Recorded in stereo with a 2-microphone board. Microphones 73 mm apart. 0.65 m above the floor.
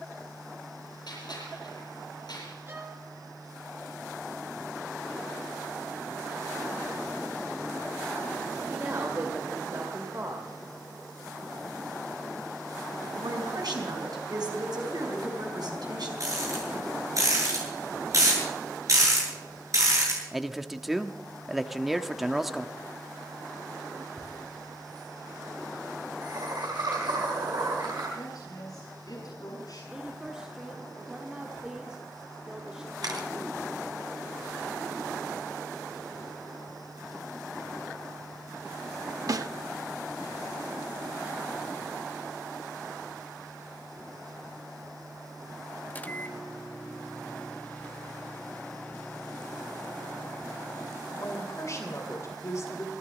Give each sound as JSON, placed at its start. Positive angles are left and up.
{"t": 1.1, "sound": "a gunshot", "side_deg": 85, "distance_m": 9.0}
{"t": 2.7, "sound": "a violin", "side_deg": -35, "distance_m": 3.0}
{"t": 8.7, "sound": "a woman speaking", "side_deg": -40, "distance_m": 2.5}
{"t": 13.1, "sound": "a woman speaking", "side_deg": -80, "distance_m": 4.5}
{"t": 16.2, "sound": "a rattle", "side_deg": -50, "distance_m": 8.0}
{"t": 20.3, "sound": "a man speaking", "side_deg": -5, "distance_m": 0.8}
{"t": 24.2, "sound": "laughter", "side_deg": -80, "distance_m": 5.0}
{"t": 28.1, "sound": "a woman speaking", "side_deg": 65, "distance_m": 6.5}
{"t": 29.9, "sound": "a woman speaking", "side_deg": -10, "distance_m": 1.6}
{"t": 33.0, "sound": "a camera shutter", "side_deg": -70, "distance_m": 2.5}
{"t": 39.3, "sound": "a snare drum", "side_deg": -60, "distance_m": 0.6}
{"t": 45.9, "sound": "a microwave", "side_deg": 25, "distance_m": 0.6}
{"t": 51.1, "sound": "a woman speaking", "side_deg": 50, "distance_m": 2.5}